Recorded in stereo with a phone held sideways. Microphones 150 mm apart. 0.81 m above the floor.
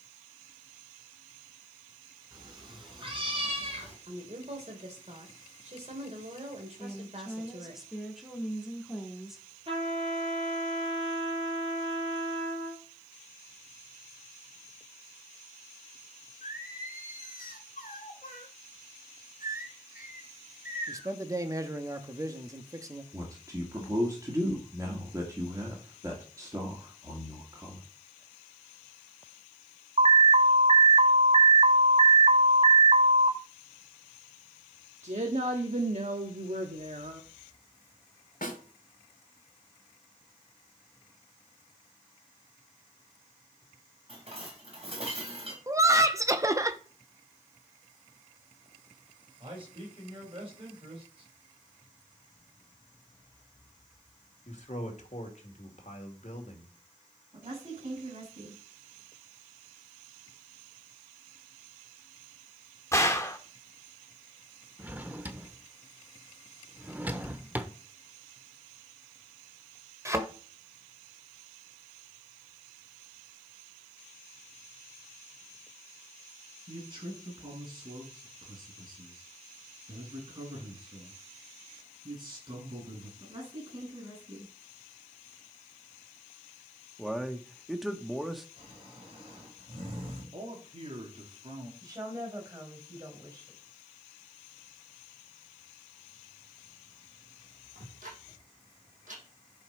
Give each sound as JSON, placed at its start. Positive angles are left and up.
{"t": 2.3, "sound": "a cat meowing", "side_deg": -30, "distance_m": 3.0}
{"t": 4.1, "sound": "a woman speaking", "side_deg": -50, "distance_m": 2.5}
{"t": 6.8, "sound": "a woman speaking", "side_deg": 0, "distance_m": 1.8}
{"t": 9.7, "sound": "a trumpet", "side_deg": -40, "distance_m": 3.0}
{"t": 16.4, "sound": "singing", "side_deg": 80, "distance_m": 1.6}
{"t": 20.9, "sound": "a man speaking", "side_deg": -25, "distance_m": 1.1}
{"t": 23.1, "sound": "a man speaking", "side_deg": -25, "distance_m": 2.0}
{"t": 30.0, "sound": "an alarm", "side_deg": -50, "distance_m": 0.7}
{"t": 35.0, "sound": "a woman speaking", "side_deg": -55, "distance_m": 1.2}
{"t": 38.4, "sound": "a snare drum", "side_deg": 75, "distance_m": 2.0}
{"t": 44.1, "sound": "dishes clattering", "side_deg": -45, "distance_m": 3.5}
{"t": 45.7, "sound": "laughter", "side_deg": -20, "distance_m": 0.6}
{"t": 49.4, "sound": "a man speaking", "side_deg": -40, "distance_m": 5.0}
{"t": 54.5, "sound": "a man speaking", "side_deg": 55, "distance_m": 2.0}
{"t": 57.3, "sound": "a woman speaking", "side_deg": -45, "distance_m": 7.5}
{"t": 62.9, "sound": "a gunshot", "side_deg": 20, "distance_m": 0.9}
{"t": 64.8, "sound": "a drawer", "side_deg": -15, "distance_m": 0.9}
{"t": 70.0, "sound": "a thud", "side_deg": -20, "distance_m": 1.3}
{"t": 76.7, "sound": "a man speaking", "side_deg": -35, "distance_m": 7.0}
{"t": 83.2, "sound": "a woman speaking", "side_deg": -35, "distance_m": 7.0}
{"t": 87.0, "sound": "a man speaking", "side_deg": 0, "distance_m": 0.9}
{"t": 88.6, "sound": "snoring", "side_deg": -45, "distance_m": 4.0}
{"t": 90.3, "sound": "a man speaking", "side_deg": -50, "distance_m": 2.0}
{"t": 91.8, "sound": "a woman speaking", "side_deg": -30, "distance_m": 3.5}
{"t": 97.8, "sound": "ticking", "side_deg": -60, "distance_m": 6.0}